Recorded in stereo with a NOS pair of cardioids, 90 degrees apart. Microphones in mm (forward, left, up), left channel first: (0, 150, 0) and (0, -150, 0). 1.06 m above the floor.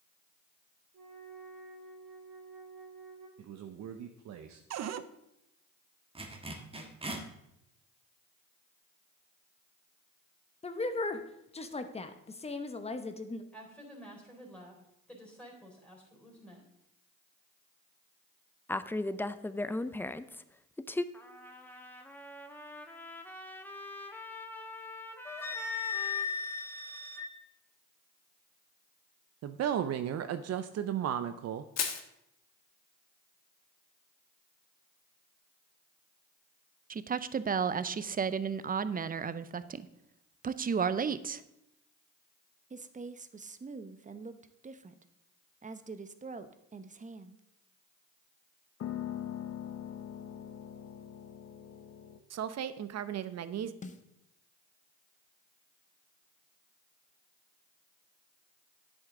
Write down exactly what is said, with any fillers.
It was a worthy place. The river! Just like that, the same as Eliza did in the... After the master had left, the disciples asked what was meant. After the death of their own parents, the two... The bell ringer adjusted a monocle. She touched a bell as she said in an odd manner of inflecting, "But you are late." His face was smooth and looked different, as did his throat and his hand. Sulfate and carbonate of magnesium.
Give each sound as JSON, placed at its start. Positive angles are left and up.
{"t": 0.9, "sound": "a flute", "azimuth_deg": -70, "distance_m": 2.0}
{"t": 3.4, "sound": "a man speaking", "azimuth_deg": -65, "distance_m": 0.8}
{"t": 4.7, "sound": "a cupboard door", "azimuth_deg": -60, "distance_m": 0.6}
{"t": 6.2, "sound": "a zipper", "azimuth_deg": -20, "distance_m": 1.5}
{"t": 10.6, "sound": "a woman speaking", "azimuth_deg": 20, "distance_m": 0.9}
{"t": 13.5, "sound": "a woman speaking", "azimuth_deg": 5, "distance_m": 3.5}
{"t": 18.7, "sound": "a woman speaking", "azimuth_deg": 5, "distance_m": 0.5}
{"t": 21.1, "sound": "a trumpet", "azimuth_deg": 5, "distance_m": 1.0}
{"t": 25.2, "sound": "a flute", "azimuth_deg": 10, "distance_m": 1.3}
{"t": 29.4, "sound": "a woman speaking", "azimuth_deg": -60, "distance_m": 0.6}
{"t": 31.8, "sound": "crushing", "azimuth_deg": 55, "distance_m": 1.4}
{"t": 36.9, "sound": "a woman speaking", "azimuth_deg": -30, "distance_m": 0.6}
{"t": 42.7, "sound": "a woman speaking", "azimuth_deg": -25, "distance_m": 0.8}
{"t": 48.8, "sound": "a piano", "azimuth_deg": 55, "distance_m": 0.7}
{"t": 52.3, "sound": "a woman speaking", "azimuth_deg": -55, "distance_m": 0.7}
{"t": 53.8, "sound": "a snare drum", "azimuth_deg": 25, "distance_m": 0.8}